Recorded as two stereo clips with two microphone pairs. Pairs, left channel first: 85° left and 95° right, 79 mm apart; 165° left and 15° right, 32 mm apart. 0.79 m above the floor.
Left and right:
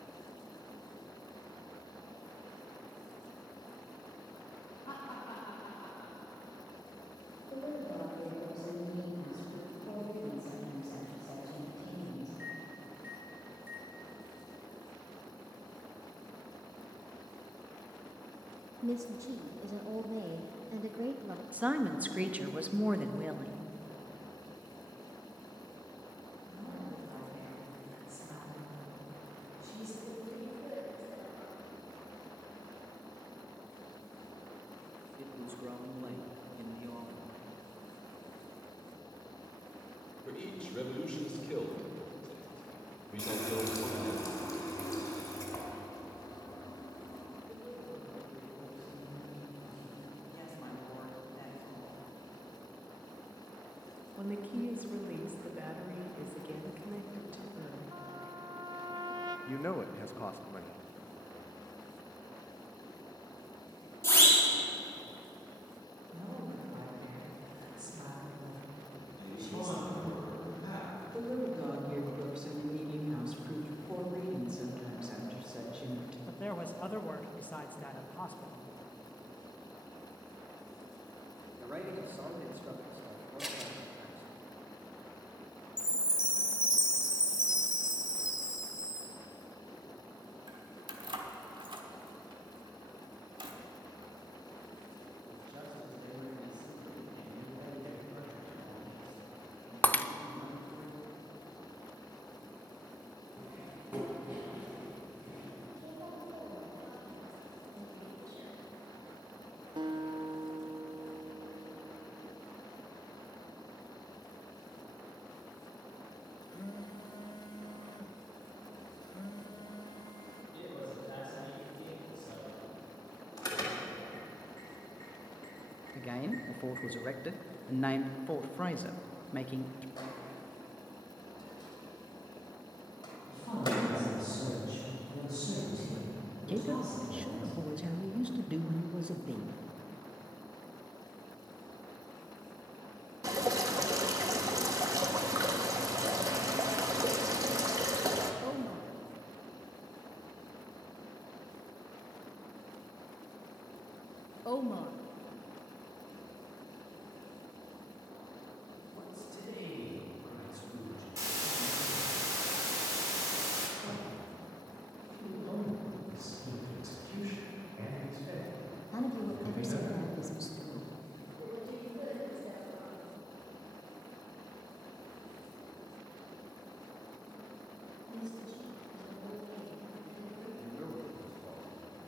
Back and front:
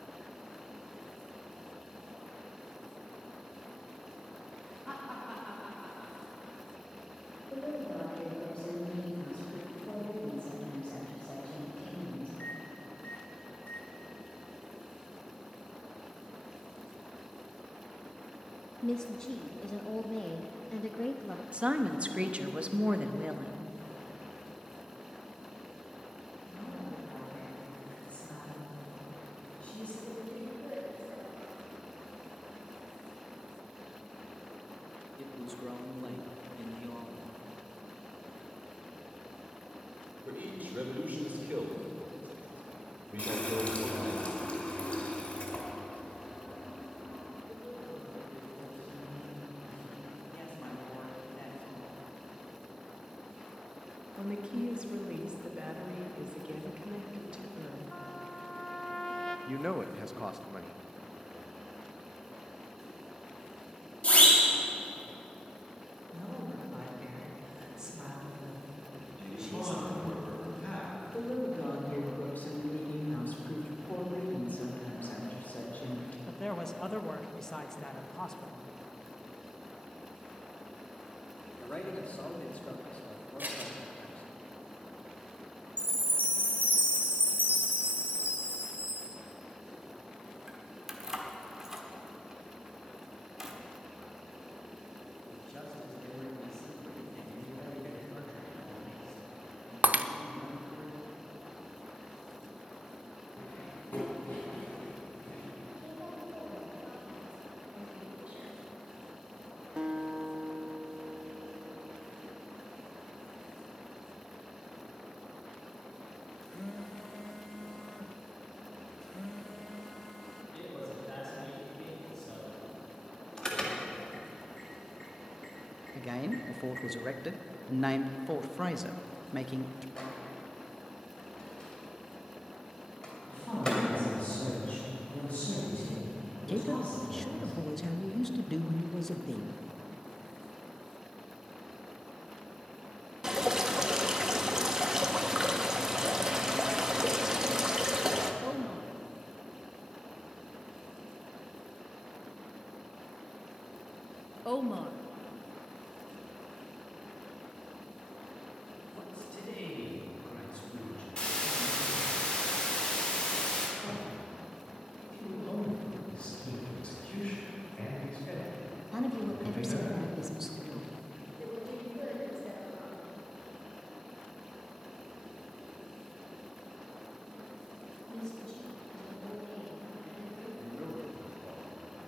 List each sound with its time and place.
4.8 s laughter: 80° left, 1.9 m
7.5 s a woman speaking: 115° left, 3 m
12.4 s a microwave: 160° right, 2.5 m
18.8 s a woman speaking: 130° right, 0.6 m
21.5 s a woman speaking: 35° right, 0.8 m
26.5 s a woman speaking: 145° right, 5.5 m
30.0 s a woman speaking: 50° right, 2.5 m
35.2 s a man speaking: 100° right, 1.1 m
40.2 s a man speaking: 5° left, 2.5 m
43.2 s a running tap: 125° left, 1.7 m
47.5 s a woman speaking: 175° left, 2.5 m
50.3 s a woman speaking: 130° left, 2.5 m
54.2 s a woman speaking: 40° right, 1.3 m
57.9 s a trumpet: 125° right, 0.6 m
59.5 s a man speaking: 50° left, 0.5 m
64.0 s a siren: 130° left, 2.5 m
66.1 s a woman speaking: 80° right, 2.5 m
69.2 s a man speaking: 110° left, 4.5 m
71.1 s a woman speaking: 175° right, 2.5 m
76.3 s a man speaking: 120° left, 0.8 m
81.6 s a man speaking: 160° right, 1.6 m
83.4 s scissors: 10° right, 2 m
85.8 s a chime: 20° right, 3 m
90.5 s keys jangling: 90° right, 1.4 m
95.3 s a man speaking: 115° right, 4.5 m
99.8 s breaking glass: 20° left, 0.5 m
103.4 s cutlery clinking: 160° right, 5 m
105.7 s a woman speaking: 50° right, 4.5 m
109.8 s a guitar: 75° right, 0.6 m
116.4 s a phone buzzing: 95° left, 0.8 m
120.5 s a man speaking: 90° left, 4.5 m
123.4 s an alarm: 105° left, 1.9 m
126.0 s a man speaking: 45° left, 0.5 m
130.0 s a microwave: 105° left, 2.5 m
133.3 s a woman speaking: 120° left, 5 m
136.5 s a man speaking: 130° right, 0.7 m
143.2 s dripping: 75° right, 0.9 m
148.4 s a woman speaking: 70° right, 0.6 m
154.4 s a woman speaking: 80° left, 0.6 m
158.9 s a man speaking: 115° left, 3.5 m
161.2 s a hiss: 140° right, 3 m
163.8 s a man speaking: 140° right, 4.5 m
168.9 s a woman speaking: 60° left, 1.3 m
171.4 s a woman speaking: 85° right, 3 m
178.1 s a woman speaking: 125° right, 5 m
180.6 s a man speaking: 30° right, 1.4 m